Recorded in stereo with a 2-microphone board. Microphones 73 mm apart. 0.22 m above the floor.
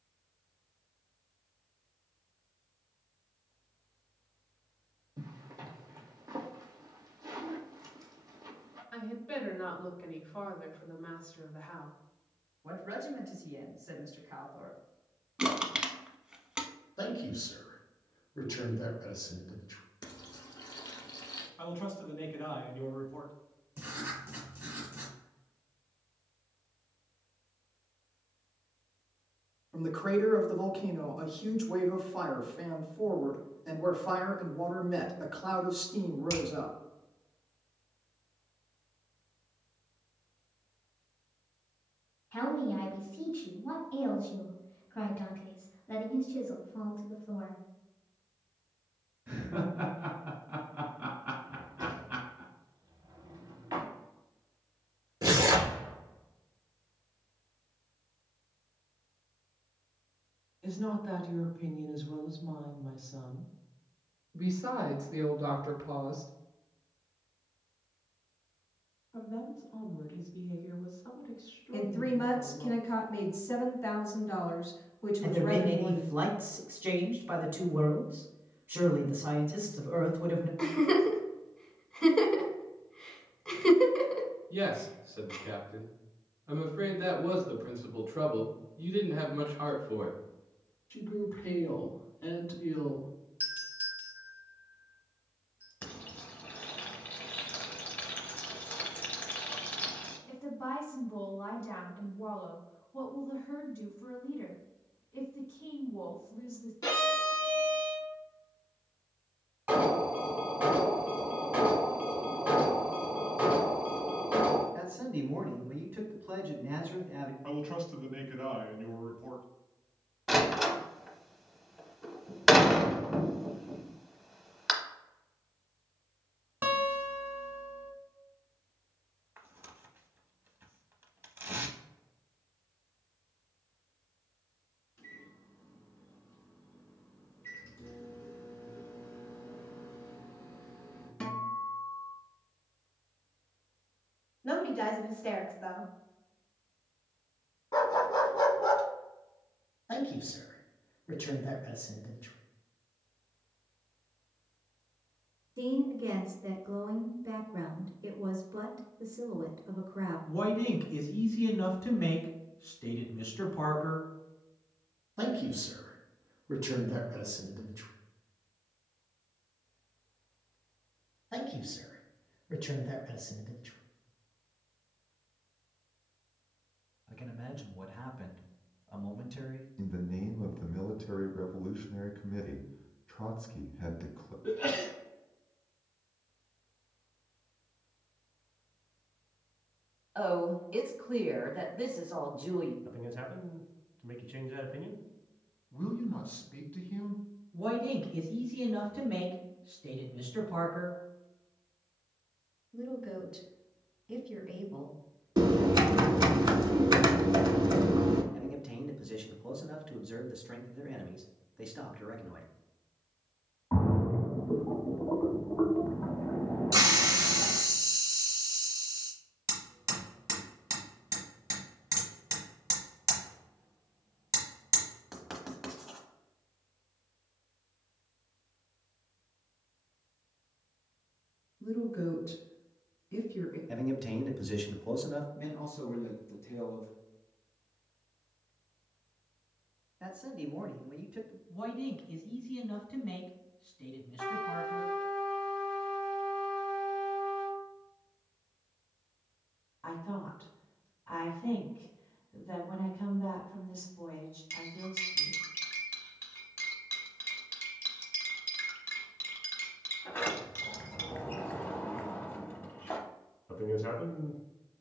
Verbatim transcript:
I had better not look any farther for the master of the house. "What regiment is he in?" said Mister Calthorpe. "Thank you, sir," returned that reticent individual. "I will trust to the naked eye and your report." From the crater of the volcano a huge wave of fire fanned forward, and where fire and water met a cloud of steam rose up. "Tell me, I beseech you, what ails you?" cried Dantès, letting his chisel fall to the floor. "Is not that your opinion as well as mine, my son?" "Besides," the old doctor paused. "From Thebes onward his behavior was somewhat extraordinary." In three months Kennicott made seven thousand dollars, which was rather more than... Had there been any flights exchanged by the two worlds? Surely the scientists of Earth would have... "Yes," said the captain. "I'm afraid that was the principal trouble. You didn't have much heart for it." She grew pale and ill. If the bison bull lie down and wallow, what will the herd do for a leader? If the king wolf lose the... That Sunday morning, when you took the pledge at Nazareth Avenue... "I will trust to the naked eye and your report." Nobody dies of hysterics, though. "Thank you, sir," returned that reticent individual. Seen against that glowing background, it was but the silhouette of a crowd. "White ink is easy enough to make," stated Mister Parker. "Thank you, sir," returned that reticent individual. "Thank you, sir," returned that reticent individual. I can imagine what happened. A momentary... In the name of the Military Revolutionary Committee, Trotsky had declared... "Oh, it's clear that this is all Julian..." "Nothing has happened to make you change that opinion?" "Will you not speak to him?" "White ink is easy enough to make," stated Mister Parker. "Little goat, if you're able..." Having obtained a position close enough to observe the strength of their enemies, they stopped to reconnoiter. "Little goat, if you're..." Having obtained a position close enough... Men also relate the tale of... That Sunday morning, when you took the... "White ink is easy enough to make," stated Mister Parker. "I thought, I think, that when I come back from this voyage, I will speak..." "Nothing has happened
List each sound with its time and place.
5.2 s a zipper: 55° right (ahead or behind), 1.3 m
8.9 s a woman speaking: 20° left (ahead or behind), 1.3 m
12.6 s a woman speaking: 45° right (ahead or behind), 1.7 m
15.4 s crushing: 10° right (ahead or behind), 0.6 m
17.0 s a man speaking: 65° left (ahead or behind), 2 m
20.0 s frying: 65° left (ahead or behind), 1.0 m
21.6 s a man speaking: 30° left (ahead or behind), 1.8 m
23.8 s writing: 30° right (ahead or behind), 1.5 m
29.7 s a woman speaking: centre (ahead or behind), 1.3 m
36.3 s a finger snap: 55° left (ahead or behind), 1.9 m
42.3 s a woman speaking: 30° left (ahead or behind), 1.3 m
49.3 s laughter: 25° right (ahead or behind), 1.3 m
51.4 s a drawer: 60° right (ahead or behind), 1.6 m
55.2 s tearing paper: 60° right (ahead or behind), 2.0 m
60.6 s a woman speaking: centre (ahead or behind), 1.6 m
64.3 s a woman speaking: 55° right (ahead or behind), 2 m
69.1 s a woman speaking: 55° left (ahead or behind), 1.9 m
71.7 s a woman speaking: 45° left (ahead or behind), 1.7 m
75.2 s a man speaking: 30° right (ahead or behind), 1.4 m
80.6 s a giggle: 10° left (ahead or behind), 1.1 m
84.5 s a man speaking: 40° right (ahead or behind), 1.9 m
90.9 s a woman speaking: 35° left (ahead or behind), 1.4 m
93.4 s a doorbell: 25° right (ahead or behind), 1.4 m
95.8 s frying: 25° left (ahead or behind), 1.1 m
100.3 s a woman speaking: 35° left (ahead or behind), 1.7 m
106.8 s a violin: 55° left (ahead or behind), 1.6 m
109.7 s an alarm: 25° right (ahead or behind), 1.3 m
114.7 s a man speaking: 25° right (ahead or behind), 1.5 m
117.4 s a man speaking: 10° right (ahead or behind), 1.0 m
120.3 s a door slam: centre (ahead or behind), 0.8 m
126.6 s a guitar: 30° right (ahead or behind), 1.0 m
129.4 s tearing paper: 30° right (ahead or behind), 0.6 m
135.0 s a microwave: 35° left (ahead or behind), 1.7 m
141.2 s a guitar: 15° left (ahead or behind), 1.7 m
144.4 s a woman speaking: 25° left (ahead or behind), 1.1 m
147.7 s a dog barking: 60° left (ahead or behind), 0.7 m
149.9 s a man speaking: 30° left (ahead or behind), 1.6 m
155.6 s a woman speaking: 55° right (ahead or behind), 1.9 m
160.3 s a man speaking: 45° left (ahead or behind), 1.5 m
165.2 s a man speaking: 45° right (ahead or behind), 2.0 m
171.3 s a man speaking: 10° left (ahead or behind), 1.8 m
177.1 s a man speaking: centre (ahead or behind), 1.1 m
179.8 s a man speaking: 10° left (ahead or behind), 1.3 m
184.4 s a sneeze: 25° left (ahead or behind), 1.4 m
190.2 s a woman speaking: 20° right (ahead or behind), 1.1 m
192.8 s a man speaking: 25° right (ahead or behind), 1.1 m
195.7 s a man speaking: 25° left (ahead or behind), 1.2 m
197.5 s a man speaking: 20° right (ahead or behind), 1.7 m
202.7 s a woman speaking: 10° right (ahead or behind), 1.4 m
205.4 s typing on a keyboard: 65° right (ahead or behind), 0.6 m
208.3 s a man speaking: 10° right (ahead or behind), 1.1 m
213.7 s a splash: 35° left (ahead or behind), 0.8 m
216.7 s a hiss: 55° right (ahead or behind), 1.9 m
219.5 s hammering: 45° right (ahead or behind), 1.5 m
225.1 s writing: 5° right (ahead or behind), 1.1 m
231.6 s a woman speaking: 45° left (ahead or behind), 2 m
233.7 s a man speaking: 5° left (ahead or behind), 1.0 m
235.3 s a man speaking: 40° left (ahead or behind), 2 m
240.0 s a man speaking: 15° right (ahead or behind), 1.0 m
241.5 s a man speaking: 15° left (ahead or behind), 1.4 m
244.2 s a trumpet: 15° left (ahead or behind), 0.8 m
249.8 s a woman speaking: 30° left (ahead or behind), 2.0 m
254.5 s cutlery clinking: 35° left (ahead or behind), 0.9 m
260.1 s a sliding door: 30° left (ahead or behind), 0.7 m
263.5 s a man speaking: 30° left (ahead or behind), 1.8 m